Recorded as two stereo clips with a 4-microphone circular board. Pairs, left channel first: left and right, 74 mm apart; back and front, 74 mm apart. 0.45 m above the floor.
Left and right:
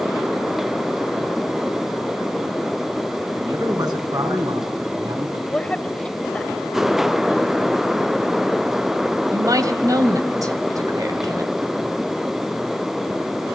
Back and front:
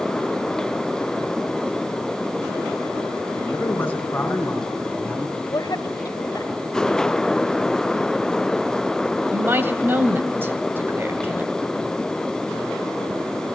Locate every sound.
3.3 s a man speaking: 120° right, 4.5 m; by 5.4 s 105° right, 4.5 m
5.5 s a woman speaking: 165° left, 2.5 m
9.3 s a woman speaking: 60° right, 2 m